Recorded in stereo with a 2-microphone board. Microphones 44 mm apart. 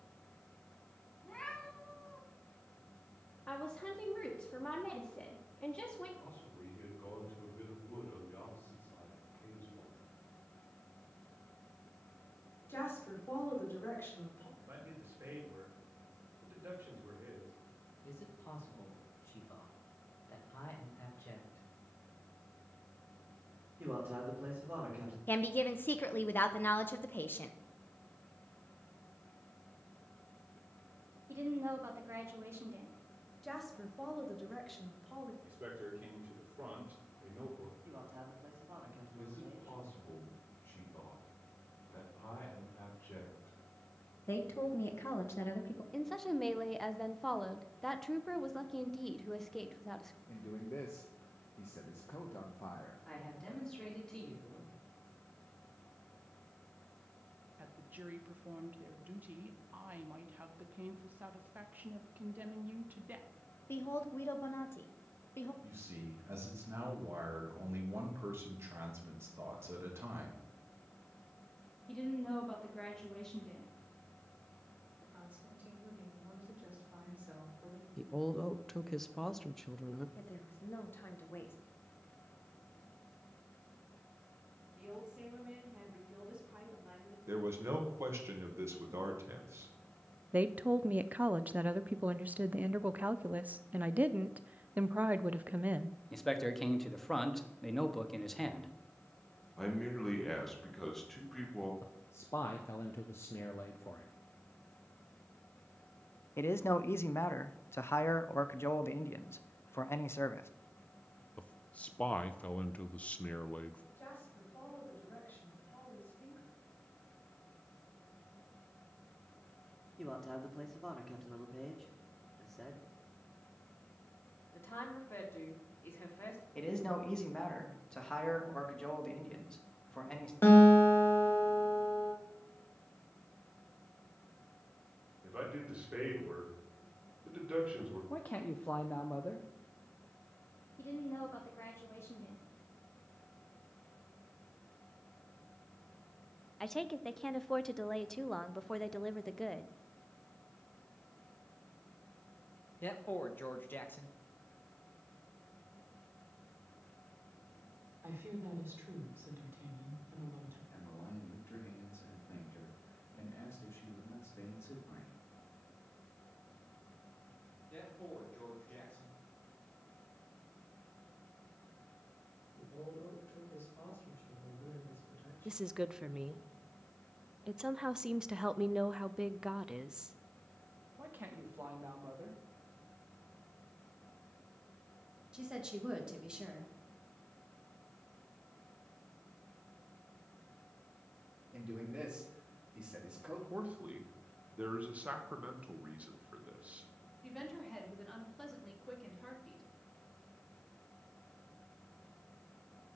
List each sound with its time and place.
1.2 s a cat meowing: 20° left (ahead or behind), 1.9 m
3.5 s a woman speaking: 25° left (ahead or behind), 1.2 m
6.2 s a man speaking: 60° left (ahead or behind), 6 m
12.7 s a woman speaking: 65° left (ahead or behind), 4 m
14.6 s a man speaking: 85° right, 3.5 m
18.0 s a man speaking: 80° left, 1.8 m
23.8 s a man speaking: 55° right (ahead or behind), 3.5 m
25.3 s a woman speaking: 45° left (ahead or behind), 0.8 m
31.3 s a woman speaking: 70° right (ahead or behind), 1.9 m
33.4 s a woman speaking: 5° left (ahead or behind), 1.5 m
35.4 s a man speaking: 40° right (ahead or behind), 4.5 m
37.8 s a man speaking: 70° right (ahead or behind), 3.5 m
39.2 s a man speaking: 75° left (ahead or behind), 4 m
44.3 s a woman speaking: 75° left (ahead or behind), 1.4 m
45.9 s a woman speaking: 5° left (ahead or behind), 0.7 m
50.3 s a man speaking: 70° left (ahead or behind), 1.2 m
53.0 s a man speaking: 15° left (ahead or behind), 3 m
57.6 s a woman speaking: 40° right (ahead or behind), 1.1 m
63.7 s a woman speaking: 65° left (ahead or behind), 1.1 m
65.6 s a man speaking: 75° right (ahead or behind), 2.5 m
71.9 s a woman speaking: 15° left (ahead or behind), 2 m
75.0 s a woman speaking: 35° right (ahead or behind), 4.5 m
78.0 s a woman speaking: 5° left (ahead or behind), 0.5 m
80.2 s a woman speaking: 60° left (ahead or behind), 1.4 m
84.8 s a woman speaking: 20° right (ahead or behind), 3 m
87.3 s a man speaking: 85° right, 1.8 m
90.3 s a woman speaking: 40° right (ahead or behind), 0.6 m
96.1 s a man speaking: 5° left (ahead or behind), 1.0 m
99.6 s a man speaking: 10° left (ahead or behind), 1.8 m
101.8 s a man speaking: 65° left (ahead or behind), 0.7 m
106.4 s a man speaking: 65° left (ahead or behind), 0.6 m
111.4 s a man speaking: 30° left (ahead or behind), 0.6 m
114.0 s a woman speaking: 55° left (ahead or behind), 7 m
120.0 s a man speaking: 5° left (ahead or behind), 1.2 m
124.5 s a woman speaking: 60° left (ahead or behind), 2 m
126.5 s a man speaking: 20° left (ahead or behind), 1.8 m
130.4 s a guitar: 60° left (ahead or behind), 2.0 m
135.2 s a man speaking: 25° right (ahead or behind), 3.5 m
138.1 s a man speaking: 40° left (ahead or behind), 0.6 m
140.8 s a woman speaking: 70° left (ahead or behind), 1.4 m
146.6 s a woman speaking: 10° left (ahead or behind), 0.6 m
152.8 s a man speaking: 45° left (ahead or behind), 1.1 m
158.0 s a woman speaking: 70° right (ahead or behind), 2.5 m
160.7 s a man speaking: 90° left, 3 m
167.7 s a man speaking: 40° left (ahead or behind), 3 m
172.6 s a woman speaking: 60° left (ahead or behind), 5.5 m
175.4 s a woman speaking: 15° right (ahead or behind), 0.5 m
181.0 s a man speaking: 55° right (ahead or behind), 1.8 m
185.3 s a woman speaking: 20° right (ahead or behind), 2 m
191.5 s a man speaking: 20° right (ahead or behind), 4 m
193.5 s a man speaking: 30° right (ahead or behind), 1.4 m
197.2 s a woman speaking: 10° left (ahead or behind), 2.5 m